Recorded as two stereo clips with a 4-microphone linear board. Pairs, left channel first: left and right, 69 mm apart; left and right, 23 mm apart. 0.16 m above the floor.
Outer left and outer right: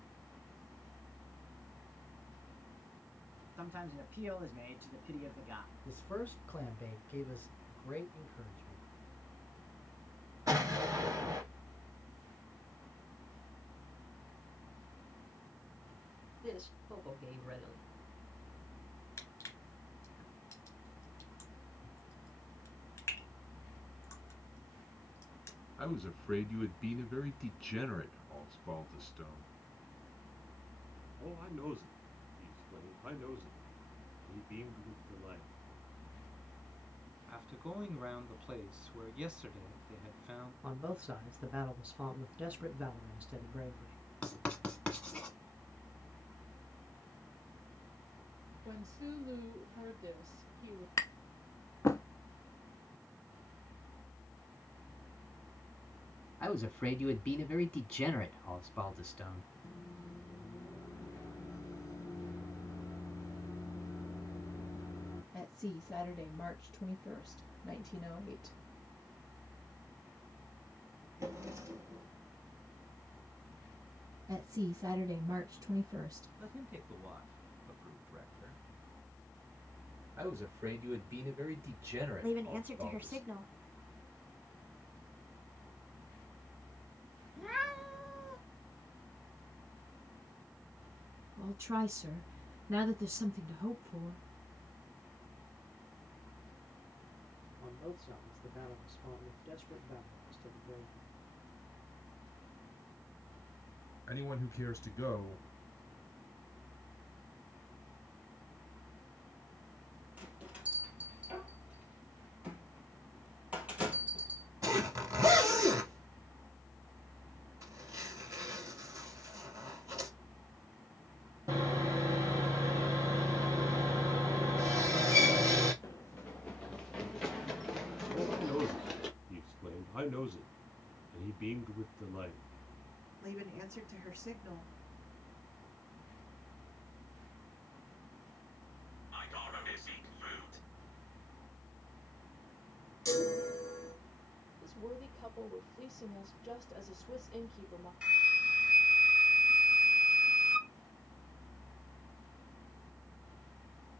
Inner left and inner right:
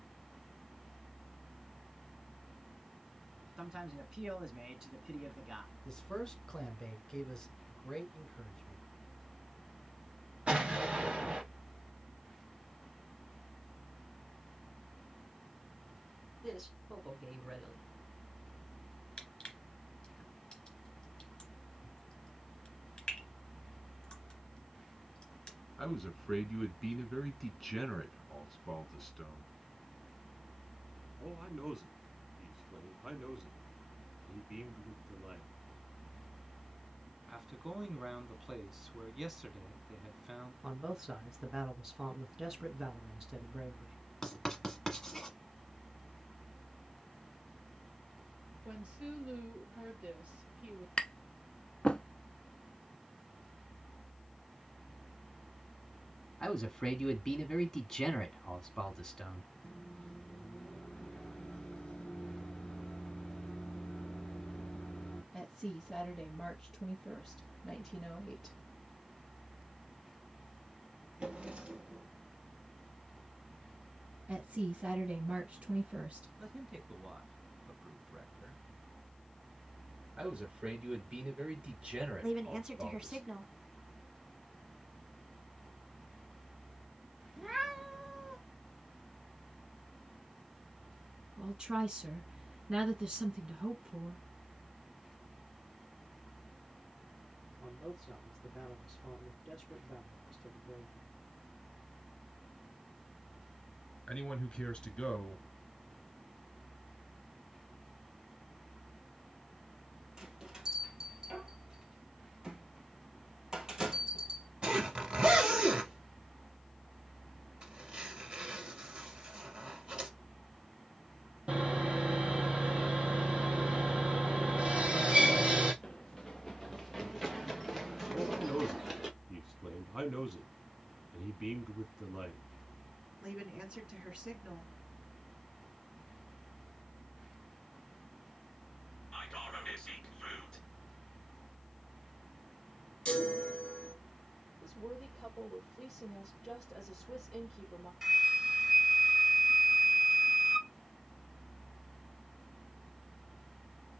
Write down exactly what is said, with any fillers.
Sometimes an appeal is made to the pity of the gods. This first clam bake gave us great encouragement. This Popo gave readily. I was afraid you had been a very degenerate, Osbaldistone. Oh, I knows it, he explained. I knows it. He beamed with delight. After going round the place where yesterday they had found... On both sides, the battle was fought with desperate valor instead of bravery. When Sulu heard this, he was... I was afraid you had been a very degenerate, Osbaldistone. At sea, Saturday, March twenty-first, nineteen oh eight. At sea, Saturday, March twenty-first. Let him take the watch, approved Rector. I was afraid you had been a very degenerate, Laban answered to her signal. I'll try, sir, now that there's something to hope for. On both sides, the battle was fought with desperate valor instead of bravery. Anyone who cares to go... I knows it, and he beamed with delight. Laban answered to her signal. I gotta seek food. This worthy couple were fleecing us just as a Swiss innkeeper might.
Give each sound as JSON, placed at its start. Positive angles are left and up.
{"t": 3.6, "sound": "a man speaking", "side_deg": -30, "distance_m": 1.5}
{"t": 5.8, "sound": "a man speaking", "side_deg": 25, "distance_m": 1.1}
{"t": 10.5, "sound": "an explosion", "side_deg": -55, "distance_m": 2.0}
{"t": 16.4, "sound": "a man speaking", "side_deg": -15, "distance_m": 1.9}
{"t": 19.2, "sound": "crushing", "side_deg": 40, "distance_m": 2.0}
{"t": 25.8, "sound": "a man speaking", "side_deg": 5, "distance_m": 1.7}
{"t": 31.2, "sound": "a man speaking", "side_deg": -25, "distance_m": 1.6}
{"t": 37.3, "sound": "a man speaking", "side_deg": -15, "distance_m": 1.1}
{"t": 40.6, "sound": "a man speaking", "side_deg": -20, "distance_m": 1.6}
{"t": 44.2, "sound": "writing", "side_deg": 15, "distance_m": 1.4}
{"t": 48.6, "sound": "a woman speaking", "side_deg": -55, "distance_m": 2.5}
{"t": 51.0, "sound": "tapping", "side_deg": 45, "distance_m": 0.5}
{"t": 56.4, "sound": "a man speaking", "side_deg": 15, "distance_m": 1.0}
{"t": 59.6, "sound": "a microwave", "side_deg": 50, "distance_m": 1.9}
{"t": 65.3, "sound": "a woman speaking", "side_deg": -5, "distance_m": 2.5}
{"t": 71.2, "sound": "a drawer", "side_deg": -45, "distance_m": 2.0}
{"t": 74.3, "sound": "a woman speaking", "side_deg": -65, "distance_m": 2.5}
{"t": 76.4, "sound": "a man speaking", "side_deg": -25, "distance_m": 1.8}
{"t": 80.2, "sound": "a man speaking", "side_deg": -35, "distance_m": 2.5}
{"t": 82.2, "sound": "a woman speaking", "side_deg": -25, "distance_m": 1.2}
{"t": 87.4, "sound": "a cat meowing", "side_deg": -5, "distance_m": 1.0}
{"t": 91.4, "sound": "a woman speaking", "side_deg": -40, "distance_m": 1.4}
{"t": 97.6, "sound": "a man speaking", "side_deg": 0, "distance_m": 3.0}
{"t": 104.1, "sound": "a man speaking", "side_deg": 45, "distance_m": 1.6}
{"t": 110.2, "sound": "a bell", "side_deg": -20, "distance_m": 2.0}
{"t": 114.6, "sound": "a zipper", "side_deg": -50, "distance_m": 1.8}
{"t": 121.5, "sound": "sawing", "side_deg": -50, "distance_m": 2.0}
{"t": 125.8, "sound": "running footsteps", "side_deg": 45, "distance_m": 0.8}
{"t": 128.1, "sound": "a man speaking", "side_deg": -15, "distance_m": 1.5}
{"t": 133.2, "sound": "a woman speaking", "side_deg": -45, "distance_m": 2.0}
{"t": 139.1, "sound": "whispering", "side_deg": 30, "distance_m": 2.5}
{"t": 143.1, "sound": "a chime", "side_deg": 50, "distance_m": 1.6}
{"t": 144.6, "sound": "a woman speaking", "side_deg": 0, "distance_m": 3.0}
{"t": 148.0, "sound": "a flute", "side_deg": -15, "distance_m": 0.6}